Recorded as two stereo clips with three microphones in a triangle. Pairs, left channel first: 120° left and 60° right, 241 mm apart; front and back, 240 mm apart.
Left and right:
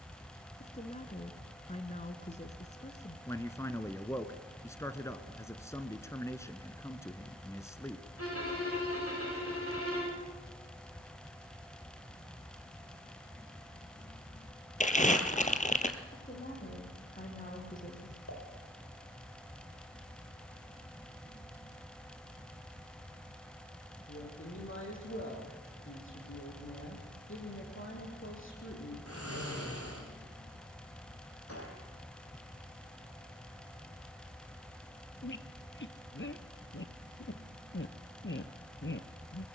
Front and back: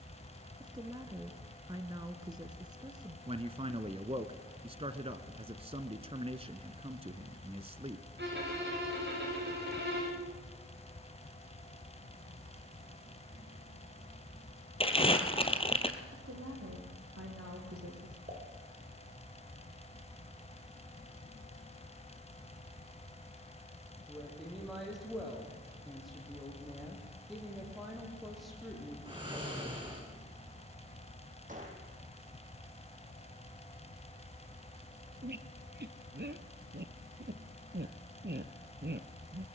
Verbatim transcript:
But the ladder I now possess is missing. When he finally awoke, he started up as if some determination had come to him in his sleep. But the ladder I now possess is Recognize well, answered the old man, giving a final close scrutiny.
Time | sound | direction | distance
0.6 | a woman speaking | 130° left | 1.6 m
3.3 | a man speaking | straight behind | 1.2 m
8.2 | a violin | 135° left | 10 m
14.8 | crumpling | 65° left | 1.7 m
16.1 | a woman speaking | 175° left | 5 m
18.3 | a pop | 125° left | 7.5 m
24.1 | a woman speaking | 90° left | 5 m
29.1 | snoring | 110° left | 5.5 m
31.5 | a gunshot | 125° left | 3.5 m
35.2 | a squeak | 145° left | 1.1 m